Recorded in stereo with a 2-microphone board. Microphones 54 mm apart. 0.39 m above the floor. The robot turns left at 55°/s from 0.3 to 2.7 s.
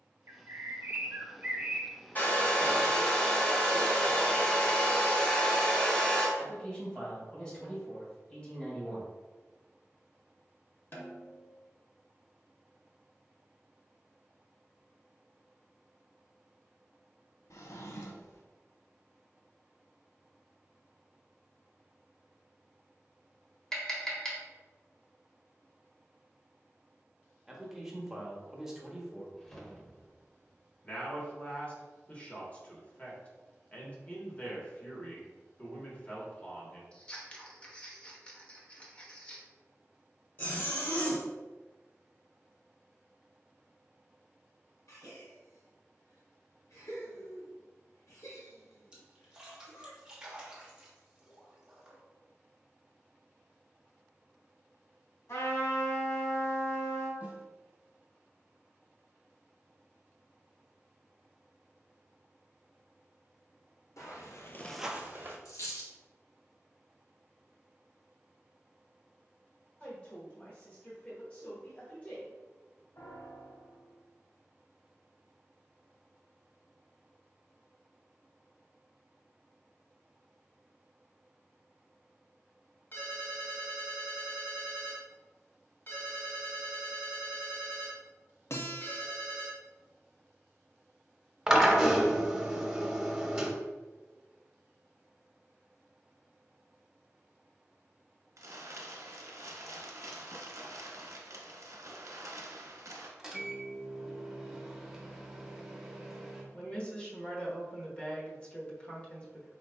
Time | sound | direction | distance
0.3 | a bird | 85° right | 0.8 m
2.1 | a hair dryer | 60° left | 0.9 m
6.4 | a man speaking | 20° left (ahead or behind) | 1.8 m
10.9 | a snare drum | 45° left (ahead or behind) | 0.9 m
17.5 | a drawer | 70° left (ahead or behind) | 0.7 m
23.7 | tapping | 10° left (ahead or behind) | 1.1 m
27.5 | a man speaking | 5° right (ahead or behind) | 1.0 m
29.4 | a whoosh | 5° left (ahead or behind) | 0.7 m
30.8 | a man speaking | 25° left (ahead or behind) | 1.2 m
36.9 | scissors | 20° left (ahead or behind) | 0.9 m
40.4 | a zipper | 35° left (ahead or behind) | 2.0 m
44.9 | a gasp | 85° left | 1.9 m
48.9 | a splash | 15° right (ahead or behind) | 1.1 m
55.3 | a trumpet | 70° left (ahead or behind) | 1.9 m
57.2 | a snare drum | 30° right (ahead or behind) | 1.5 m
64.0 | footsteps | 75° left (ahead or behind) | 1.2 m
65.5 | a dropped coin | 75° left (ahead or behind) | 1.1 m
69.8 | a woman speaking | 25° left (ahead or behind) | 1.0 m
73.0 | a piano | 70° left (ahead or behind) | 1.6 m
82.9 | a ringtone | 40° left (ahead or behind) | 1.7 m
88.5 | a guitar | 55° left (ahead or behind) | 0.7 m
91.5 | a drill | 10° right (ahead or behind) | 0.8 m
98.4 | crumpling | 70° right (ahead or behind) | 0.9 m
103.2 | a microwave | 10° right (ahead or behind) | 0.8 m
106.5 | a woman speaking | 20° left (ahead or behind) | 1.0 m